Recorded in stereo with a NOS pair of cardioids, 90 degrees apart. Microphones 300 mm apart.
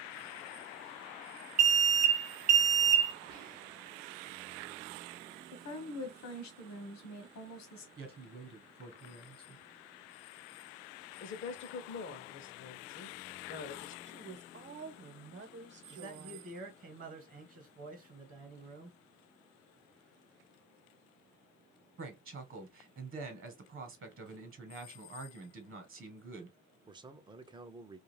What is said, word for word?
The farm who had furnished the rooms made almost this. Yet he waited for the answer. Is it best to cook more, Mister Ramsay? No, that was with all your mother's joy. Is that you, dear? Came Mother's anxious voice from the dining room. Frank chuckled, and then, as the prospect of an international argument did not seem good, for some unaccountable reason,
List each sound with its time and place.
1.6 s an alarm: 30° right, 0.7 m
3.3 s whispering: 40° right, 0.8 m
5.5 s a woman speaking: 65° left, 1.2 m
8.0 s a man speaking: 45° right, 1.2 m
11.2 s a woman speaking: 40° left, 0.7 m
14.1 s a woman speaking: 55° right, 1.0 m
15.9 s a man speaking: 40° right, 1.1 m
22.0 s a woman speaking: 45° right, 1.1 m
26.9 s a man speaking: 15° right, 0.5 m